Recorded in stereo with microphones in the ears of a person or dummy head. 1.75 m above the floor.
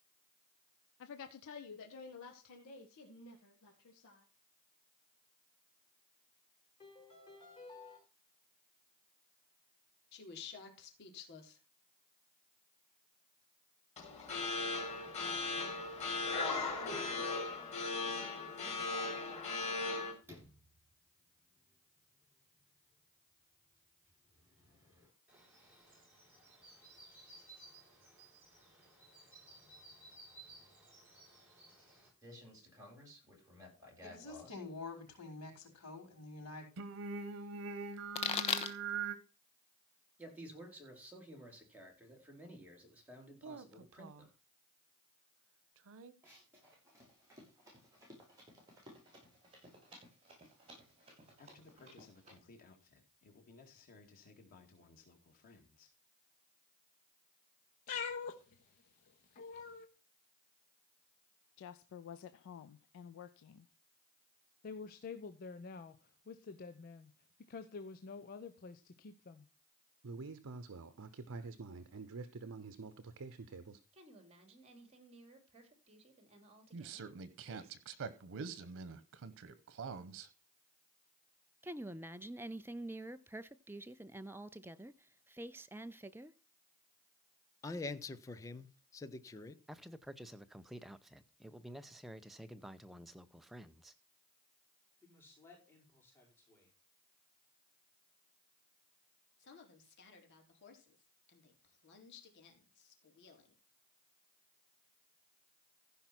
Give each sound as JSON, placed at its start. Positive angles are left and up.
{"t": 1.0, "sound": "a woman speaking", "side_deg": 75, "distance_m": 0.8}
{"t": 6.8, "sound": "a piano", "side_deg": 20, "distance_m": 1.9}
{"t": 10.1, "sound": "a woman speaking", "side_deg": 60, "distance_m": 3.5}
{"t": 14.0, "sound": "an alarm", "side_deg": 30, "distance_m": 3.5}
{"t": 20.2, "sound": "a sliding door", "side_deg": -10, "distance_m": 10.0}
{"t": 25.3, "sound": "a bird", "side_deg": -10, "distance_m": 8.0}
{"t": 32.2, "sound": "a man speaking", "side_deg": -15, "distance_m": 9.5}
{"t": 34.0, "sound": "a woman speaking", "side_deg": 80, "distance_m": 5.5}
{"t": 36.8, "sound": "singing", "side_deg": -60, "distance_m": 1.0}
{"t": 38.1, "sound": "a pop", "side_deg": 35, "distance_m": 1.2}
{"t": 40.2, "sound": "a man speaking", "side_deg": -5, "distance_m": 4.5}
{"t": 43.4, "sound": "a woman speaking", "side_deg": -70, "distance_m": 1.2}
{"t": 46.2, "sound": "running footsteps", "side_deg": -10, "distance_m": 7.0}
{"t": 51.4, "sound": "a man speaking", "side_deg": 45, "distance_m": 2.5}
{"t": 57.9, "sound": "a cat meowing", "side_deg": 35, "distance_m": 1.1}
{"t": 61.6, "sound": "a woman speaking", "side_deg": 55, "distance_m": 0.6}
{"t": 64.6, "sound": "a woman speaking", "side_deg": 50, "distance_m": 0.9}
{"t": 70.0, "sound": "a man speaking", "side_deg": -70, "distance_m": 1.0}
{"t": 73.9, "sound": "a woman speaking", "side_deg": -35, "distance_m": 3.0}
{"t": 76.7, "sound": "a man speaking", "side_deg": -55, "distance_m": 1.0}
{"t": 81.6, "sound": "a woman speaking", "side_deg": -10, "distance_m": 0.6}
{"t": 87.6, "sound": "a man speaking", "side_deg": 20, "distance_m": 1.0}
{"t": 89.7, "sound": "a man speaking", "side_deg": -5, "distance_m": 0.7}
{"t": 95.0, "sound": "a man speaking", "side_deg": 15, "distance_m": 5.0}
{"t": 99.4, "sound": "a woman speaking", "side_deg": 65, "distance_m": 4.0}